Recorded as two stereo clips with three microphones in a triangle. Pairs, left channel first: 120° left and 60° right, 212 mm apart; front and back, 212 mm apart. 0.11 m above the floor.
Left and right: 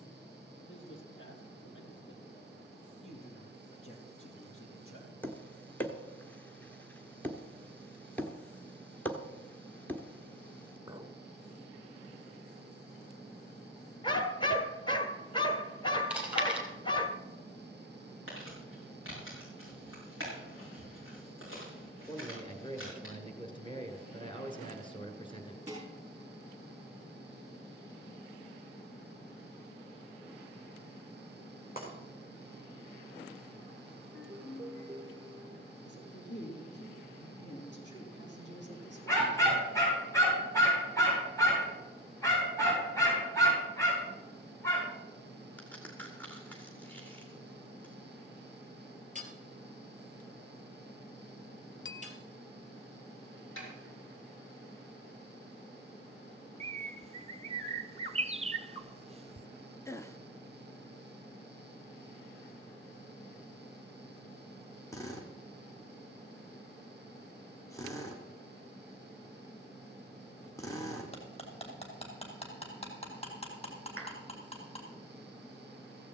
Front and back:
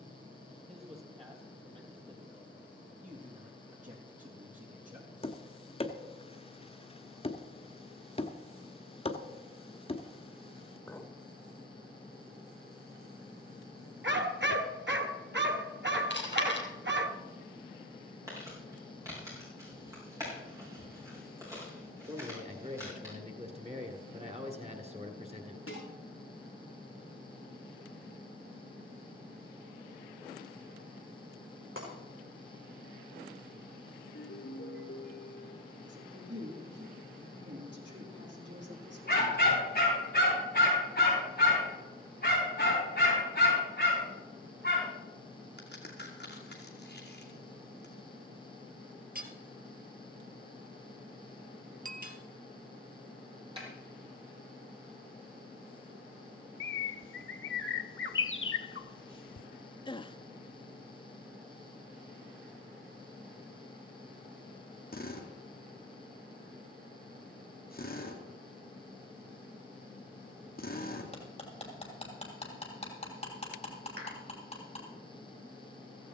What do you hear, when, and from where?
0.7 s a man speaking: 120° left, 3 m; by 2.7 s 110° left, 2.5 m
3.0 s a man speaking: 130° left, 4 m
5.2 s tapping: 45° left, 1.0 m
10.9 s a clink: 60° right, 0.7 m
14.0 s a dog barking: 175° right, 1.1 m
16.1 s chewing: 25° left, 3 m
18.3 s crumpling: 105° left, 6 m
22.1 s a man speaking: 165° left, 1.7 m
25.7 s dishes clattering: 15° left, 7 m
31.8 s breaking glass: 165° left, 4.5 m
34.0 s a ringtone: 40° left, 3 m
35.8 s a woman speaking: 150° left, 4.5 m
39.1 s a dog barking: 45° left, 7 m
45.6 s a crack: 40° left, 2.5 m
49.1 s hammering: 155° right, 2.5 m
51.9 s a bell: 130° left, 0.7 m
53.6 s a snare drum: 115° left, 4.5 m
56.6 s a bird: 5° right, 0.6 m
59.9 s a gasp: 50° left, 0.6 m
64.9 s a drill: 45° left, 2 m
71.1 s cutlery clinking: 60° left, 3 m
74.0 s a clap: 160° right, 2.5 m